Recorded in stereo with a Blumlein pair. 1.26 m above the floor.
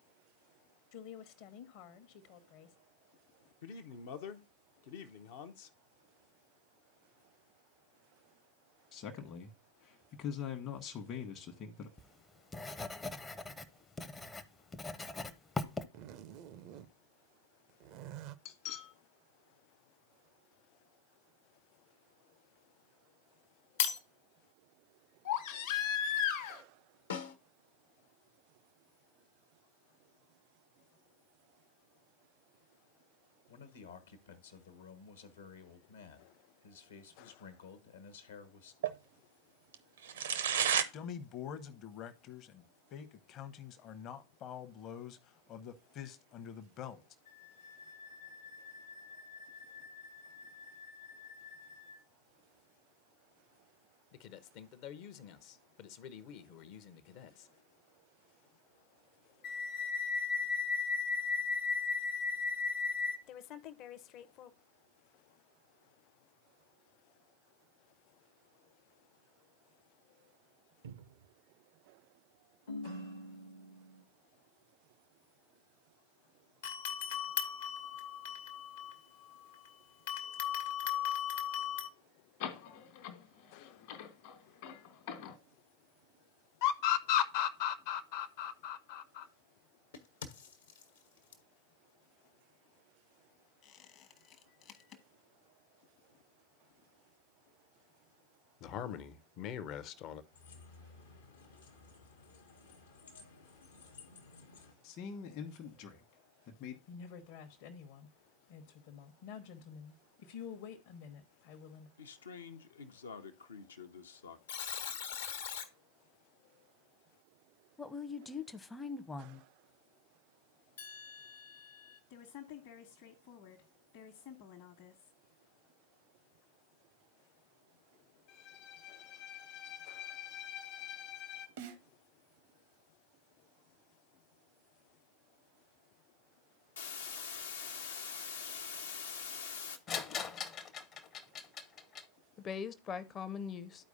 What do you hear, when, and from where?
0.9 s a woman speaking: 45° left, 1.0 m
3.6 s a man speaking: 55° left, 0.7 m
8.9 s a man speaking: 35° left, 1.0 m
12.0 s writing: 10° left, 0.6 m
15.9 s a zipper: 40° right, 0.5 m
18.4 s cutlery clinking: 40° left, 1.3 m
23.8 s breaking glass: 55° left, 1.3 m
25.2 s a baby crying: 50° left, 1.5 m
27.1 s a snare drum: 70° left, 1.2 m
33.5 s a man speaking: 65° left, 1.4 m
38.8 s crumpling: 65° right, 0.7 m
40.9 s a man speaking: 35° left, 0.9 m
47.2 s a flute: 65° left, 1.4 m
54.1 s a man speaking: 45° left, 0.7 m
59.4 s a flute: 40° left, 0.9 m
63.3 s a woman speaking: 35° left, 0.7 m
70.8 s a cupboard door: 60° right, 0.5 m
72.7 s a ringtone: 55° left, 1.0 m
76.6 s a doorbell: 60° left, 1.1 m
82.4 s a door slam: 50° left, 1.4 m
86.6 s a scream: 45° left, 0.8 m
89.9 s a crack: 65° left, 1.2 m
93.6 s a squeak: 35° left, 1.0 m
98.6 s a man speaking: 35° left, 0.7 m
100.3 s keys jangling: 70° left, 1.0 m
104.8 s a man speaking: 40° left, 1.1 m
106.9 s a woman speaking: 50° left, 1.0 m
112.0 s a man speaking: 70° left, 0.9 m
114.5 s a buzzer: 60° left, 1.0 m
117.8 s a woman speaking: 10° left, 0.7 m
120.8 s a bell: 65° left, 1.0 m
122.1 s a woman speaking: 45° left, 1.2 m
128.3 s a violin: 45° left, 0.9 m
131.6 s a snare drum: 55° right, 0.7 m
136.8 s a hiss: 65° left, 0.8 m
139.9 s a rattle: 30° left, 0.7 m
142.4 s a woman speaking: 25° left, 0.7 m